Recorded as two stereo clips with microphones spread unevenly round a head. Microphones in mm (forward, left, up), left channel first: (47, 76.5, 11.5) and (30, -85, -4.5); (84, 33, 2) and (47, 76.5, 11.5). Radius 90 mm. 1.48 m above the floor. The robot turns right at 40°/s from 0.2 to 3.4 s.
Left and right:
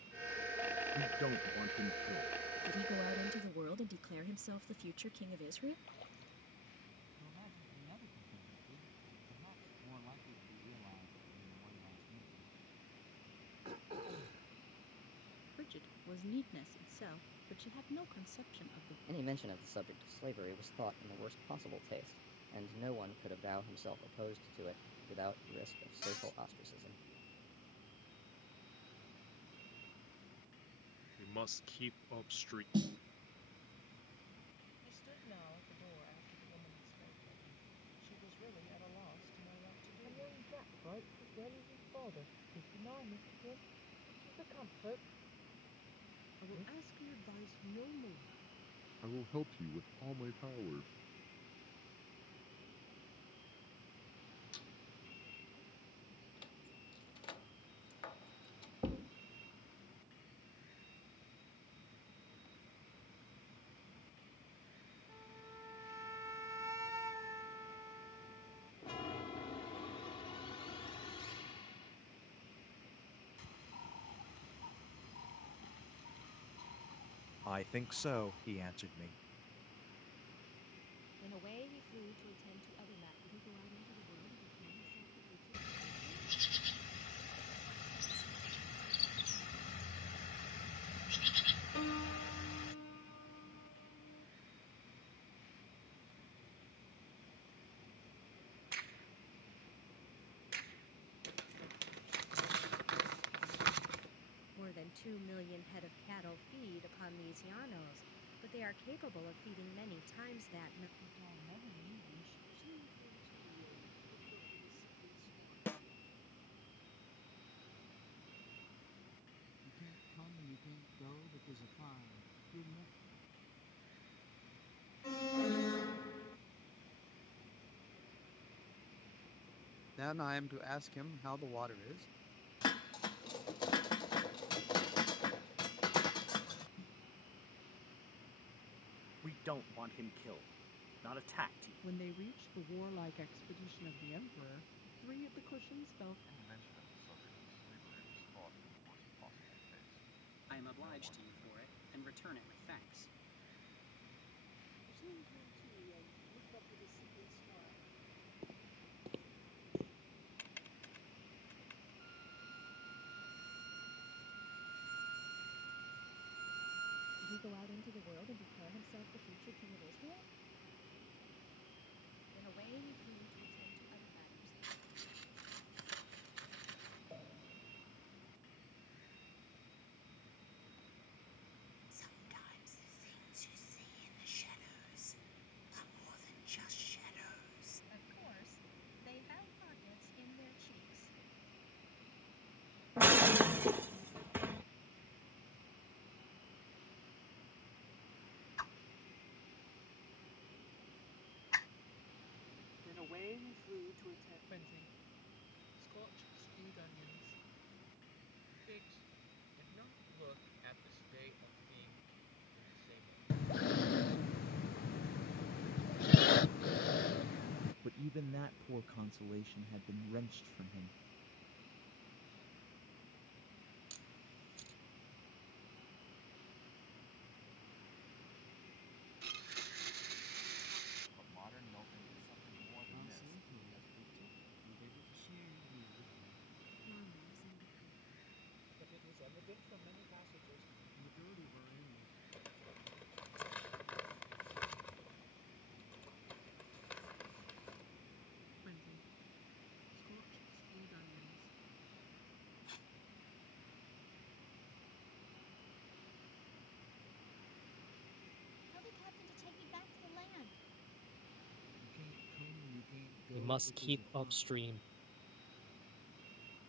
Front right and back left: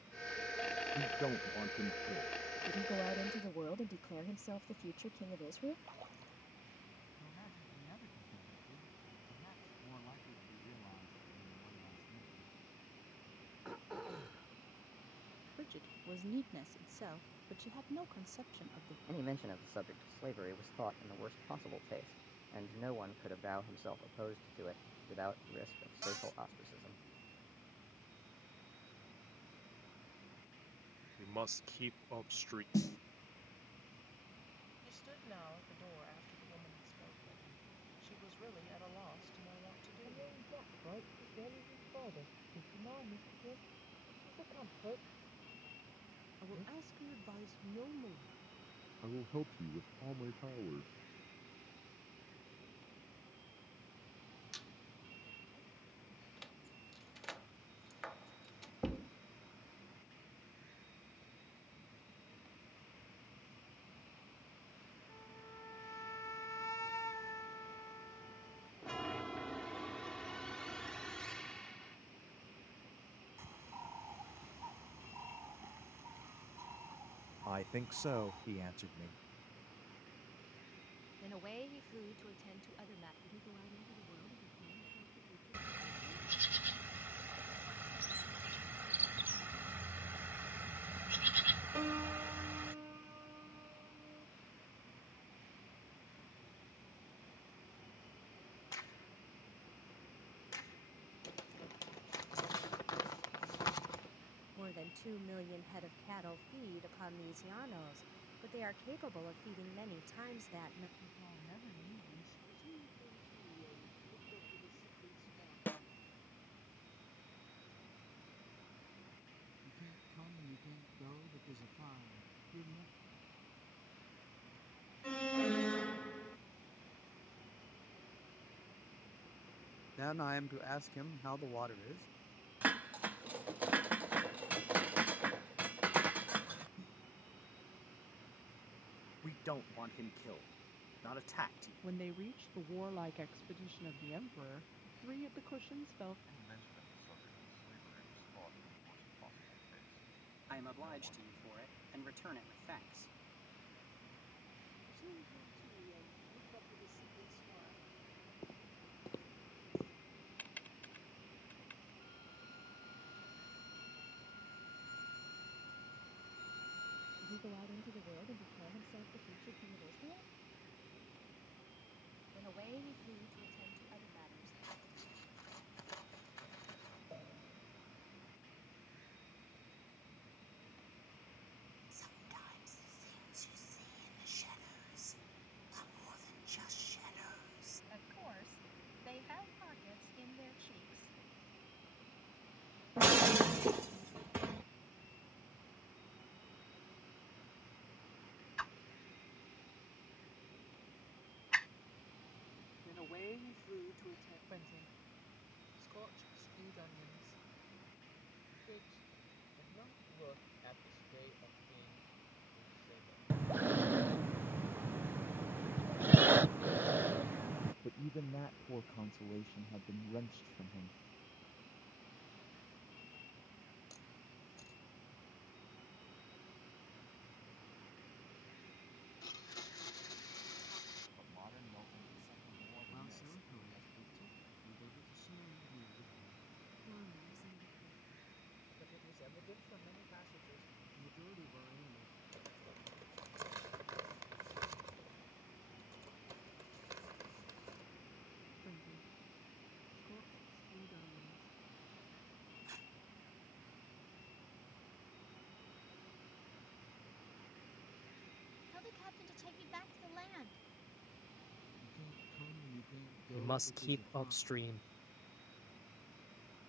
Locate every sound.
0.9 s a man speaking: 130° right; by 2.3 s 75° right
2.6 s a woman speaking: 145° right; by 5.8 s 110° right
5.8 s a splash: 120° left
7.2 s a man speaking: 40° right
13.7 s throat clearing: 150° right
15.6 s a woman speaking: 115° left
19.1 s a man speaking: 155° right
26.0 s a cupboard door: 125° left
31.2 s a man speaking: 100° left
32.7 s a snare drum: 35° right
34.8 s a woman speaking: 45° left
40.0 s a woman speaking: 175° right
46.4 s a woman speaking: 125° left
49.0 s a man speaking: straight behind
54.5 s a squeak: 45° left
58.8 s a thud: 145° right
65.1 s a flute: 25° right
68.8 s a chime: 30° left
73.4 s a bird: 95° left
77.5 s a man speaking: 170° left
81.2 s a woman speaking: 35° left
83.2 s a woman speaking: 10° left
85.5 s a bird: 105° left
91.8 s a piano: 100° left
98.7 s a crack: 80° right
101.2 s crumpling: 80° right
104.6 s a woman speaking: 115° left
111.0 s a woman speaking: 45° right
112.5 s a man speaking: 95° right
115.7 s a snare drum: 10° left
119.6 s a man speaking: 155° left
125.0 s an alarm: 20° left
130.0 s a man speaking: 5° right
132.6 s dishes clattering: 120° left
136.8 s a snare drum: 95° left
139.2 s a man speaking: 20° right
141.8 s a woman speaking: 65° left
146.2 s a man speaking: 5° left
150.5 s a man speaking: 90° left
154.9 s a man speaking: 145° left
158.4 s footsteps: 45° right; by 159.9 s 60° right
160.4 s typing on a keyboard: 10° left
162.0 s a violin: 90° right
167.2 s a woman speaking: 175° left
172.3 s a woman speaking: 100° left
174.6 s scissors: 110° right
177.1 s a pop: 175° right
181.9 s whispering: 125° left
187.9 s a woman speaking: 65° left
193.0 s breaking glass: 175° right
198.6 s a whoosh: 30° left
202.8 s a woman speaking: 20° right
204.5 s a woman speaking: 120° left
208.7 s a man speaking: 80° right
213.3 s breathing: 85° left
217.8 s a man speaking: 90° right
223.9 s a camera shutter: 120° right
229.2 s a blender: 75° right
231.2 s a man speaking: 165° left
232.9 s a man speaking: 55° right
236.8 s a woman speaking: 115° left
238.8 s a man speaking: 45° right
241.0 s a man speaking: 105° left
242.3 s crumpling: 165° left
248.7 s a woman speaking: 120° right
252.7 s tape being pulled: 145° left
258.7 s a woman speaking: 35° left
261.8 s a man speaking: 65° right
263.3 s a man speaking: 45° right